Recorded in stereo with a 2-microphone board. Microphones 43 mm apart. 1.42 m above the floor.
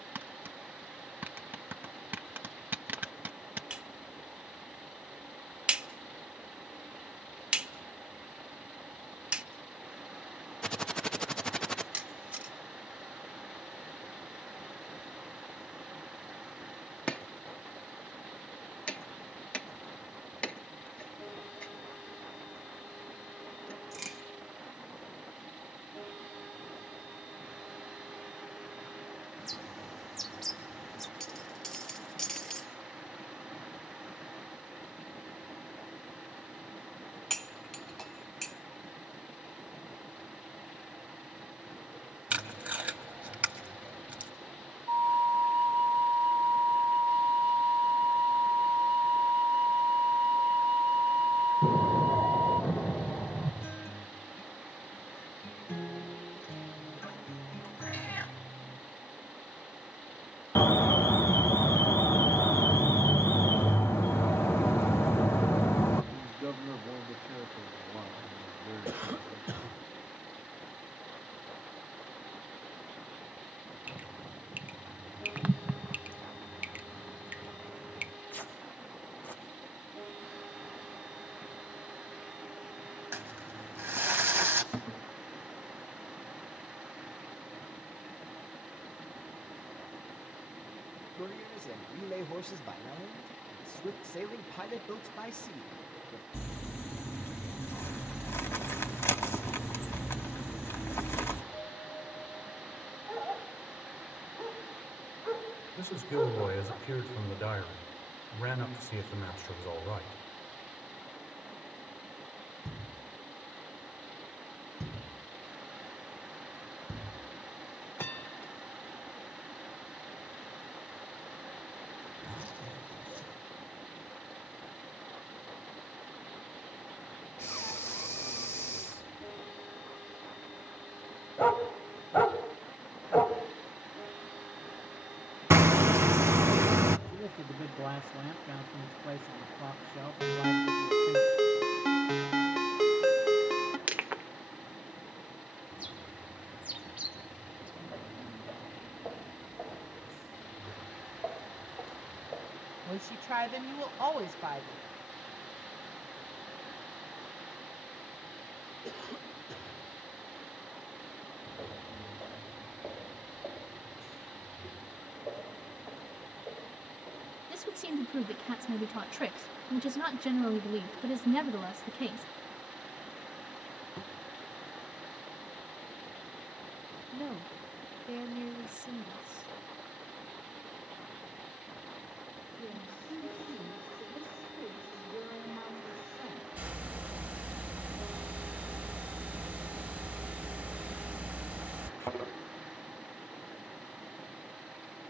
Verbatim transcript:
Couriers and relay horses by land, swift sailing pilot boats by sea. Missus Gilroy has appeared from the diary. Ran up to see if the master was all right. The big glass lamp down from its place on the clock shelf and once you try them, you will always buy them. This would seem to prove that cats may be taught tricks, which is not generally believed, but is nevertheless the case. No, they are merely symbols.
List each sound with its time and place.
0.1 s tapping: 45° right (ahead or behind), 0.8 m
3.7 s a clap: 25° right (ahead or behind), 1.5 m
10.6 s typing on a keyboard: 15° left (ahead or behind), 0.8 m
11.9 s a camera shutter: 30° right (ahead or behind), 1.8 m
17.1 s chopping: 25° left (ahead or behind), 1.2 m
23.9 s a crack: centre (ahead or behind), 2.5 m
29.4 s a bird: 5° left (ahead or behind), 1.5 m
31.2 s a dropped coin: 10° left (ahead or behind), 2 m
37.3 s cutlery clinking: 10° left (ahead or behind), 0.6 m
42.3 s tape being pulled: 30° right (ahead or behind), 1.6 m
44.9 s a flute: 60° right (ahead or behind), 0.7 m
51.6 s an explosion: 45° left (ahead or behind), 7.5 m
53.6 s a guitar: 75° left (ahead or behind), 2.5 m
57.8 s a cat meowing: 45° left (ahead or behind), 1.7 m
60.5 s an alarm: 75° left (ahead or behind), 1.1 m
66.1 s a man speaking: 40° right (ahead or behind), 1.5 m
68.8 s a cough: 55° right (ahead or behind), 1.7 m
73.9 s dripping: 40° right (ahead or behind), 0.5 m
78.3 s tearing paper: 50° left (ahead or behind), 3 m
83.1 s crumpling: 55° right (ahead or behind), 1.8 m
84.7 s a thud: 20° right (ahead or behind), 3.5 m
91.2 s a man speaking: 25° left (ahead or behind), 1.4 m
96.3 s crumpling: 80° left, 3 m
101.5 s a bell: 85° left, 5.5 m
103.1 s a dog barking: centre (ahead or behind), 2.5 m
105.8 s a man speaking: 80° left, 4.5 m
112.7 s a thud: 10° left (ahead or behind), 4 m
118.0 s a bell: 65° left (ahead or behind), 1.6 m
122.2 s a zipper: 35° right (ahead or behind), 3 m
127.4 s breathing: 70° left (ahead or behind), 1.1 m
131.4 s a dog barking: 45° left (ahead or behind), 2.5 m
135.5 s hammering: 75° right (ahead or behind), 0.7 m
137.1 s a man speaking: 40° right (ahead or behind), 1.0 m
140.2 s a ringtone: 5° right (ahead or behind), 1.0 m
143.9 s crushing: 35° right (ahead or behind), 0.9 m
145.7 s a bird: 35° right (ahead or behind), 4 m
147.8 s footsteps: 15° left (ahead or behind), 7 m; by 152.5 s 20° right (ahead or behind), 5.5 m
152.9 s a woman speaking: 80° right, 1.3 m
158.8 s a cough: 15° left (ahead or behind), 4 m
161.5 s footsteps: 10° right (ahead or behind), 6.5 m; by 167.3 s 5° left (ahead or behind), 9 m
167.5 s a woman speaking: 20° right (ahead or behind), 2.0 m
174.0 s a thud: 55° left (ahead or behind), 2 m
177.1 s a woman speaking: 25° right (ahead or behind), 0.6 m
182.6 s a woman speaking: 40° left (ahead or behind), 6.5 m
186.5 s a hiss: 40° right (ahead or behind), 1.5 m
192.0 s a thud: 75° left (ahead or behind), 10 m